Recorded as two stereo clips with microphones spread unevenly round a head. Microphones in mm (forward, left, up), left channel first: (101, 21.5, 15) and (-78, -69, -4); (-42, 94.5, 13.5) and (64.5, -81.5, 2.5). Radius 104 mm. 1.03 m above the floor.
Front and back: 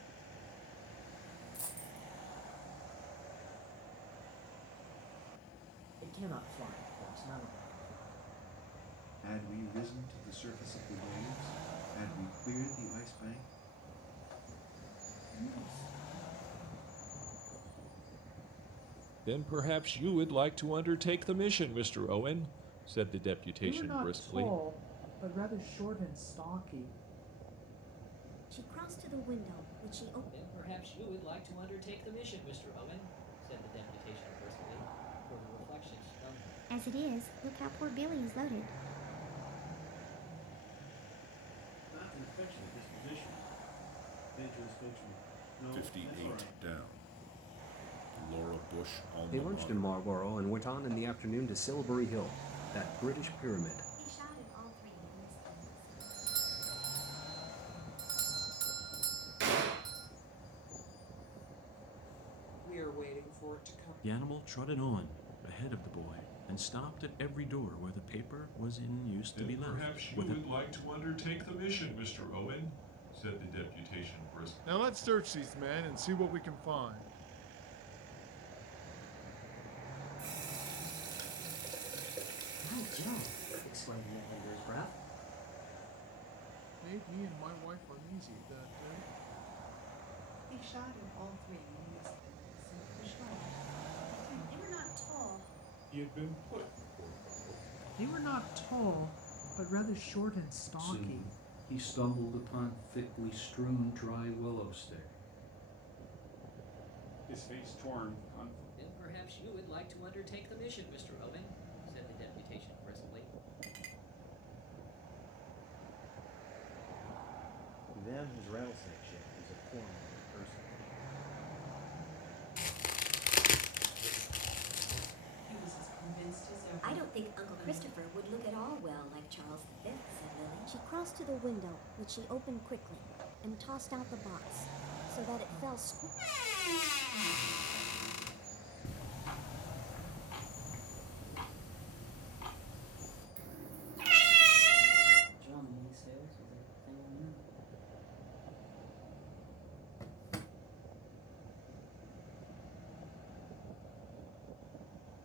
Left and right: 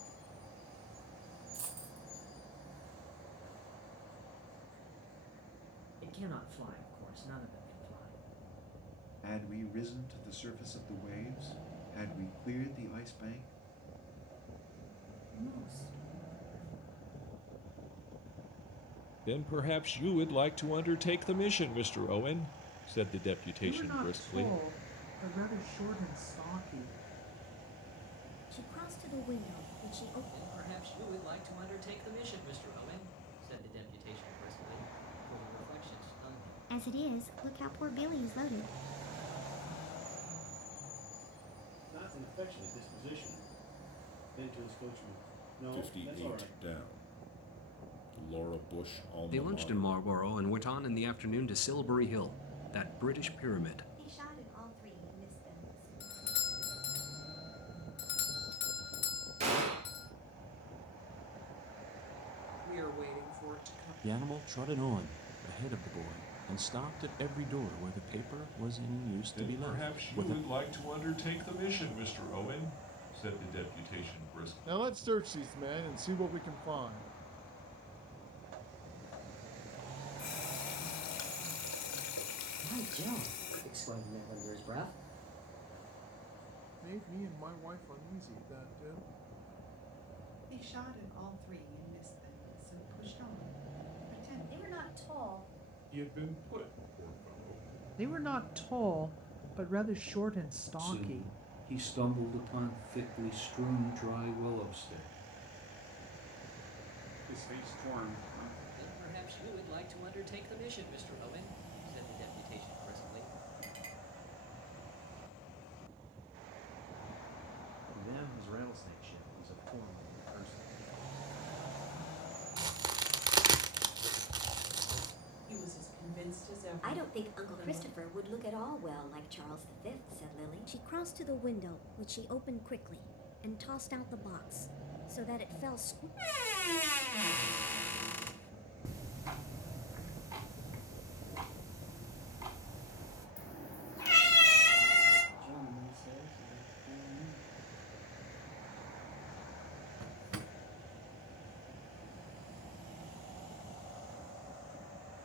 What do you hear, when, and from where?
1.5 s a dropped coin: 45° right, 4 m
6.0 s a man speaking: 85° right, 1.7 m
9.2 s a man speaking: 65° left, 1.6 m
15.3 s a woman speaking: 15° right, 7 m
19.3 s a man speaking: 165° left, 0.5 m
23.6 s a woman speaking: 85° right, 1.3 m
28.5 s a woman speaking: 165° left, 1.6 m
30.3 s a man speaking: 30° right, 3.5 m
36.7 s a woman speaking: 160° left, 0.8 m
41.9 s a man speaking: 5° left, 5 m
45.7 s a man speaking: 170° right, 1.5 m
49.3 s a man speaking: 105° left, 0.9 m
54.0 s a woman speaking: 145° right, 5 m
56.0 s a doorbell: 145° left, 1.5 m
59.4 s a gunshot: 120° right, 3.5 m
62.6 s a woman speaking: 25° right, 2.5 m
64.0 s a man speaking: 10° left, 0.9 m
69.3 s a man speaking: 40° left, 3.5 m
74.7 s a man speaking: 130° right, 0.7 m
80.2 s a running tap: 135° left, 1.6 m
82.6 s a man speaking: 5° left, 2 m
86.8 s a woman speaking: 135° right, 0.9 m
90.5 s a woman speaking: 95° right, 4.5 m
94.5 s a woman speaking: 140° right, 5.5 m
95.9 s a man speaking: 100° right, 3.5 m
98.0 s a woman speaking: 25° left, 0.8 m
100.8 s a man speaking: 5° right, 2.5 m
107.3 s a man speaking: 30° right, 2.5 m
108.8 s a man speaking: 10° right, 2.5 m
113.6 s a clink: 125° right, 3 m
118.0 s a man speaking: 55° right, 1.3 m
122.6 s a crack: 10° left, 0.9 m
125.5 s a woman speaking: 20° left, 5.5 m
126.8 s a woman speaking: 150° right, 3.5 m
130.7 s a woman speaking: 150° left, 0.8 m
136.2 s a squeak: 40° left, 1.3 m
138.8 s ticking: 15° left, 2.5 m
143.4 s a cat meowing: 165° right, 3 m
145.3 s a man speaking: 120° right, 2.5 m
150.0 s a drawer: 45° right, 1.7 m